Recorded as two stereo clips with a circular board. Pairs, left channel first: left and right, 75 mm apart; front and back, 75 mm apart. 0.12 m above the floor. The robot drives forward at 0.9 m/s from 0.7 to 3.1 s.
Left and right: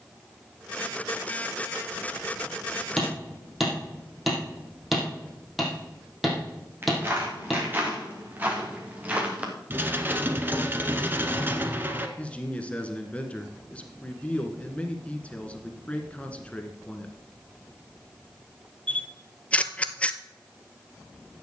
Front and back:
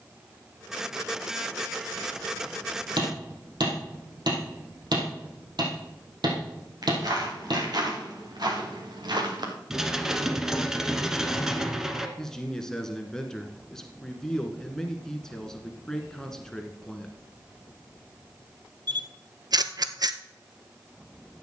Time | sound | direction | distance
3.0 | hammering | straight behind | 3.5 m
6.8 | footsteps | 150° right | 4 m
9.7 | dishes clattering | 100° right | 0.9 m
12.2 | a man speaking | 65° left | 1.2 m
18.9 | a camera shutter | 160° left | 0.5 m